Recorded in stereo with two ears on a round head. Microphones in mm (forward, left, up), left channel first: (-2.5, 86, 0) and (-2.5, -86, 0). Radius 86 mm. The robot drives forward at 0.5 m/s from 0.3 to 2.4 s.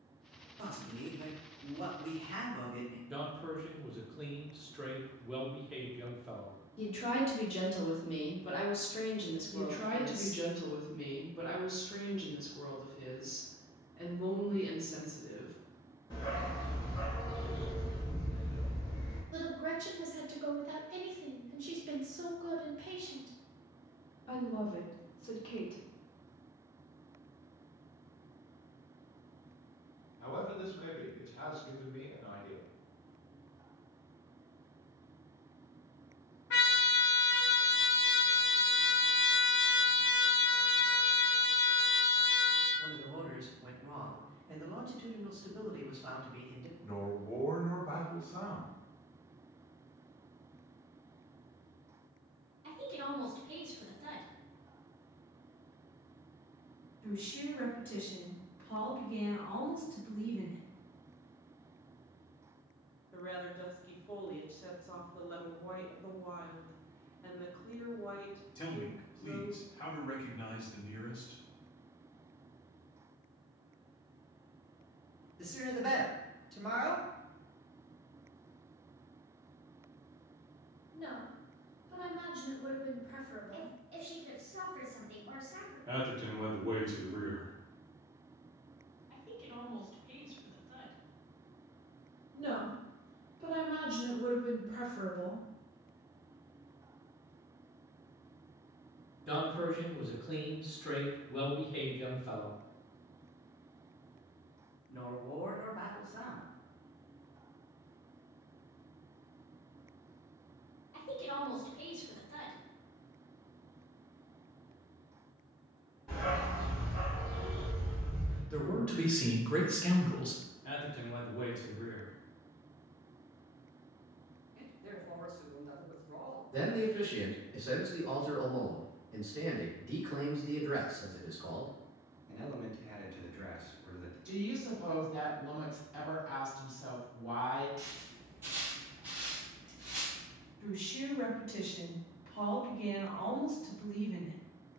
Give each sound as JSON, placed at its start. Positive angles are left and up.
{"t": 0.6, "sound": "a man speaking", "side_deg": -30, "distance_m": 0.9}
{"t": 3.1, "sound": "a man speaking", "side_deg": 0, "distance_m": 0.6}
{"t": 6.8, "sound": "a woman speaking", "side_deg": 30, "distance_m": 0.9}
{"t": 9.5, "sound": "a woman speaking", "side_deg": 0, "distance_m": 0.9}
{"t": 16.1, "sound": "a dog barking", "side_deg": 25, "distance_m": 0.8}
{"t": 19.3, "sound": "a woman speaking", "side_deg": -40, "distance_m": 1.0}
{"t": 24.3, "sound": "a woman speaking", "side_deg": 30, "distance_m": 0.9}
{"t": 30.2, "sound": "a man speaking", "side_deg": 40, "distance_m": 0.9}
{"t": 36.5, "sound": "a trumpet", "side_deg": 60, "distance_m": 0.5}
{"t": 42.8, "sound": "a man speaking", "side_deg": -15, "distance_m": 0.8}
{"t": 46.8, "sound": "a man speaking", "side_deg": 15, "distance_m": 1.8}
{"t": 52.6, "sound": "a woman speaking", "side_deg": -30, "distance_m": 1.6}
{"t": 57.0, "sound": "a woman speaking", "side_deg": 10, "distance_m": 1.6}
{"t": 63.1, "sound": "a woman speaking", "side_deg": 10, "distance_m": 0.6}
{"t": 68.5, "sound": "a man speaking", "side_deg": 25, "distance_m": 0.8}
{"t": 75.4, "sound": "a woman speaking", "side_deg": 0, "distance_m": 0.8}
{"t": 80.9, "sound": "a woman speaking", "side_deg": -5, "distance_m": 1.9}
{"t": 83.5, "sound": "a woman speaking", "side_deg": -30, "distance_m": 1.1}
{"t": 85.9, "sound": "a man speaking", "side_deg": -20, "distance_m": 0.9}
{"t": 89.1, "sound": "a woman speaking", "side_deg": -5, "distance_m": 1.9}
{"t": 92.3, "sound": "a woman speaking", "side_deg": -25, "distance_m": 1.6}
{"t": 99.3, "sound": "a man speaking", "side_deg": 5, "distance_m": 1.0}
{"t": 104.9, "sound": "a man speaking", "side_deg": 20, "distance_m": 0.9}
{"t": 110.9, "sound": "a woman speaking", "side_deg": 45, "distance_m": 1.7}
{"t": 116.1, "sound": "a dog barking", "side_deg": 0, "distance_m": 1.6}
{"t": 118.5, "sound": "a man speaking", "side_deg": 5, "distance_m": 0.7}
{"t": 120.6, "sound": "a man speaking", "side_deg": 40, "distance_m": 1.2}
{"t": 124.5, "sound": "a man speaking", "side_deg": -45, "distance_m": 0.8}
{"t": 126.5, "sound": "a man speaking", "side_deg": -15, "distance_m": 1.9}
{"t": 132.3, "sound": "a man speaking", "side_deg": -20, "distance_m": 1.8}
{"t": 134.2, "sound": "a woman speaking", "side_deg": -5, "distance_m": 1.3}
{"t": 137.8, "sound": "footsteps", "side_deg": -20, "distance_m": 0.5}
{"t": 140.6, "sound": "a woman speaking", "side_deg": 40, "distance_m": 1.9}